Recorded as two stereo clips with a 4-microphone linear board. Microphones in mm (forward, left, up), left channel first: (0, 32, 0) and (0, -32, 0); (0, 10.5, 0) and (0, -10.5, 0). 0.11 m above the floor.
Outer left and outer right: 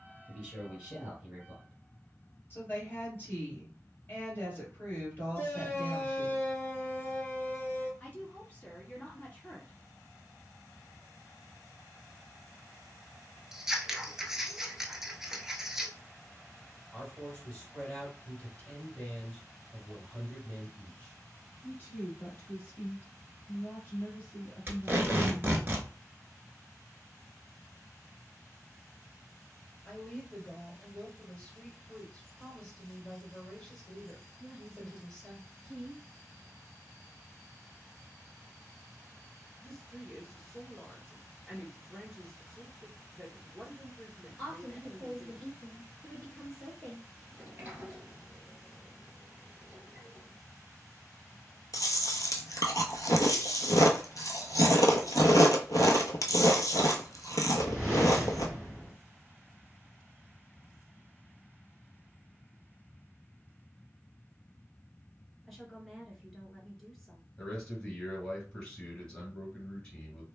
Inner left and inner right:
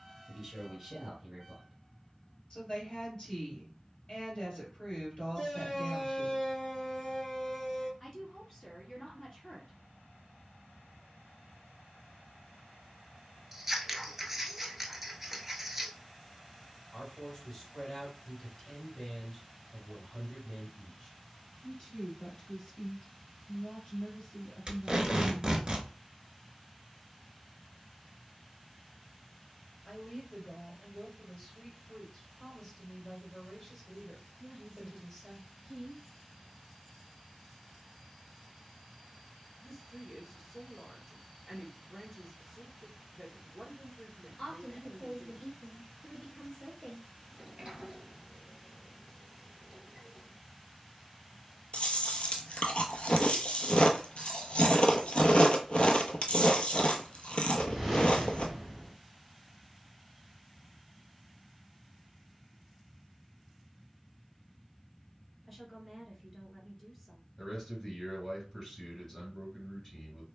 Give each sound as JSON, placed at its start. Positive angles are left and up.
{"t": 0.3, "sound": "a man speaking", "side_deg": 10, "distance_m": 1.7}
{"t": 2.5, "sound": "a woman speaking", "side_deg": 30, "distance_m": 1.6}
{"t": 5.3, "sound": "a shout", "side_deg": 25, "distance_m": 1.5}
{"t": 8.0, "sound": "a woman speaking", "side_deg": 25, "distance_m": 1.2}
{"t": 13.5, "sound": "scissors", "side_deg": -10, "distance_m": 0.5}
{"t": 16.9, "sound": "a man speaking", "side_deg": 15, "distance_m": 1.5}
{"t": 21.6, "sound": "a woman speaking", "side_deg": 25, "distance_m": 1.5}
{"t": 24.7, "sound": "tape being pulled", "side_deg": -35, "distance_m": 0.8}
{"t": 29.9, "sound": "a woman speaking", "side_deg": 15, "distance_m": 1.3}
{"t": 34.4, "sound": "a woman speaking", "side_deg": -15, "distance_m": 1.2}
{"t": 39.6, "sound": "a woman speaking", "side_deg": 5, "distance_m": 1.1}
{"t": 44.4, "sound": "a woman speaking", "side_deg": 30, "distance_m": 1.3}
{"t": 47.3, "sound": "a sliding door", "side_deg": -25, "distance_m": 1.5}
{"t": 51.7, "sound": "chewing", "side_deg": 65, "distance_m": 0.6}
{"t": 57.5, "sound": "a whoosh", "side_deg": -10, "distance_m": 1.7}
{"t": 65.4, "sound": "a woman speaking", "side_deg": 0, "distance_m": 1.1}
{"t": 67.4, "sound": "a man speaking", "side_deg": 15, "distance_m": 1.7}